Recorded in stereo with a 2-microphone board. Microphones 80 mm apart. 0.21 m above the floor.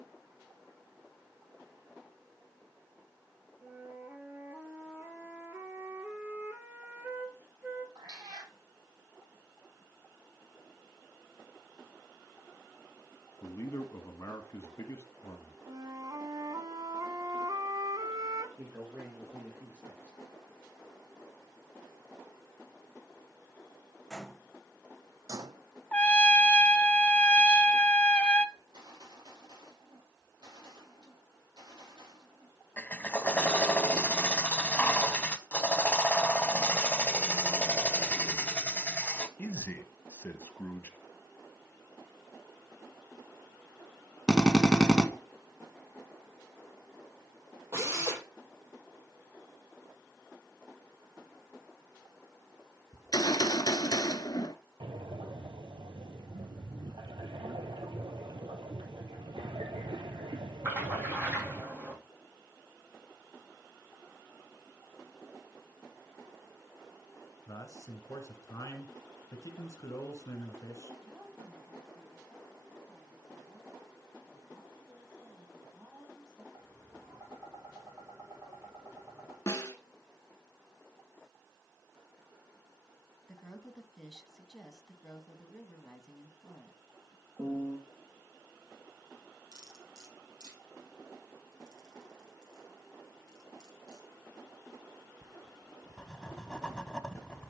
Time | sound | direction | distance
3.6 | a flute | 25° right (ahead or behind) | 1.8 m
8.0 | a cat meowing | 50° right (ahead or behind) | 2.5 m
13.4 | a man speaking | 35° left (ahead or behind) | 1.2 m
15.7 | a flute | 50° right (ahead or behind) | 0.6 m
18.6 | a man speaking | 30° right (ahead or behind) | 4 m
24.1 | footsteps | 5° left (ahead or behind) | 0.9 m
25.9 | a trumpet | 15° left (ahead or behind) | 0.6 m
28.6 | a gunshot | 60° right (ahead or behind) | 5.5 m
32.8 | a drill | 20° left (ahead or behind) | 0.6 m
39.4 | a man speaking | 25° left (ahead or behind) | 1.1 m
44.3 | a drill | centre (ahead or behind) | 1.4 m
47.7 | a drill | 35° right (ahead or behind) | 8 m
52.9 | a gunshot | 60° left (ahead or behind) | 1.0 m
54.8 | breathing | 85° right | 1.0 m
60.6 | a splash | 30° right (ahead or behind) | 6.5 m
67.5 | a man speaking | 45° left (ahead or behind) | 2 m
71.0 | a woman speaking | 10° right (ahead or behind) | 6.5 m
76.5 | tapping | 40° right (ahead or behind) | 4.5 m
79.5 | a snare drum | 35° left (ahead or behind) | 1.9 m
83.3 | a woman speaking | 5° left (ahead or behind) | 1.5 m
87.4 | a piano | 35° right (ahead or behind) | 7.5 m
89.5 | cutlery clinking | 55° right (ahead or behind) | 4 m
95.2 | writing | 10° left (ahead or behind) | 0.8 m